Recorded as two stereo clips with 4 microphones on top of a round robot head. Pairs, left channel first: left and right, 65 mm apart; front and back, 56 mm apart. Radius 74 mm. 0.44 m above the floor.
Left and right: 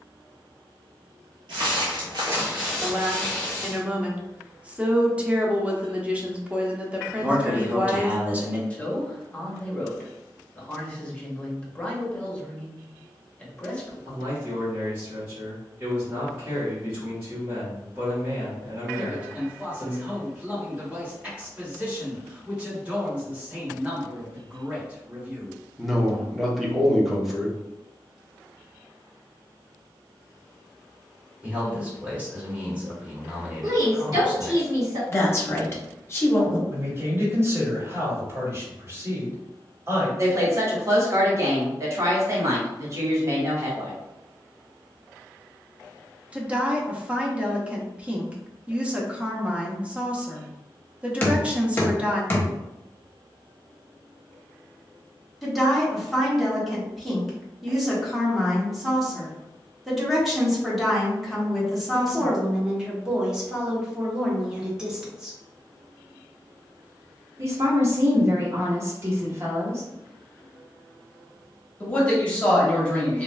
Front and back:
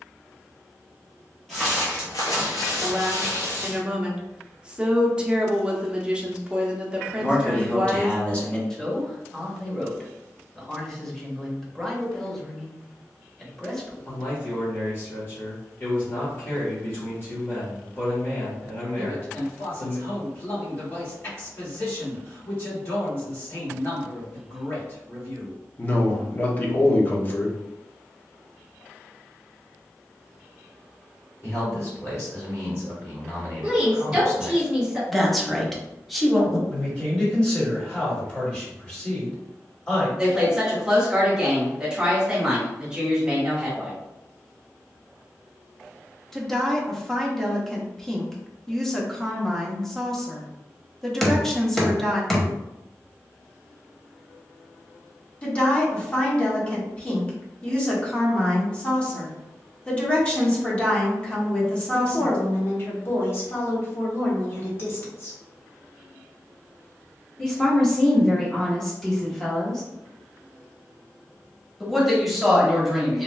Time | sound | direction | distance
1.5 | footsteps | 90° right | 0.7 m
2.8 | a woman speaking | 135° right | 0.8 m
7.2 | a man speaking | 45° right | 1.0 m
8.7 | a man speaking | 60° left | 1.0 m
14.1 | a man speaking | 35° right | 1.3 m
19.0 | a man speaking | 25° right | 1.7 m
25.8 | a man speaking | 5° right | 0.8 m
31.4 | a man speaking | 20° right | 2.0 m
33.6 | a woman speaking | 105° right | 1.7 m
35.1 | a woman speaking | 85° left | 0.9 m
36.7 | a man speaking | 65° right | 1.7 m
40.2 | a woman speaking | 110° right | 1.3 m
46.3 | a woman speaking | 70° right | 0.7 m
51.2 | knocking | 80° left | 1.0 m
55.4 | a woman speaking | straight ahead | 1.1 m
61.9 | a woman speaking | 10° right | 1.1 m
67.4 | a woman speaking | 80° right | 1.2 m
71.8 | a man speaking | 90° left | 1.2 m